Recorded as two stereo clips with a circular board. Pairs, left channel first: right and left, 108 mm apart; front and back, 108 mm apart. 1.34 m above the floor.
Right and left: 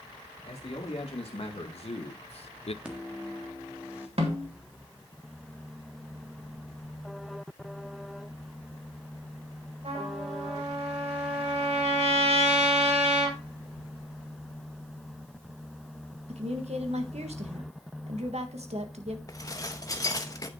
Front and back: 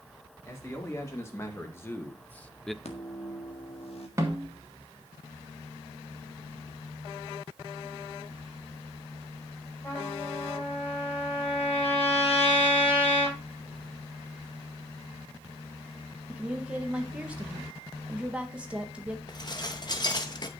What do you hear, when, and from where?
0.5 s a man speaking: 65° right, 3 m; by 2.8 s 90° right, 0.5 m
2.9 s a microwave: 10° left, 1.6 m
4.2 s a snare drum: 115° left, 2 m
9.8 s a trumpet: 75° left, 6 m
16.3 s a woman speaking: 100° left, 1.5 m
19.3 s dishes clattering: 40° right, 0.8 m